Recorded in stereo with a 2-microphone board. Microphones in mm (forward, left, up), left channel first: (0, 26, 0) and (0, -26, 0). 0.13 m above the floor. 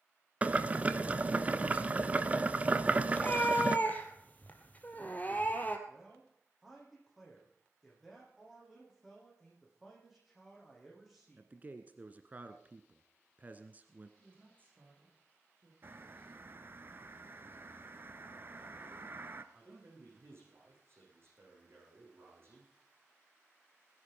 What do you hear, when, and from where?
0.4 s boiling: 25° right (ahead or behind), 0.7 m
3.1 s a cat meowing: 35° left (ahead or behind), 1.7 m
5.9 s a man speaking: 5° right (ahead or behind), 6.5 m
11.4 s a man speaking: 30° right (ahead or behind), 1.2 m
14.2 s a woman speaking: 40° right (ahead or behind), 7.5 m
15.8 s a bird: 45° right (ahead or behind), 1.0 m
19.5 s a man speaking: 55° right (ahead or behind), 8 m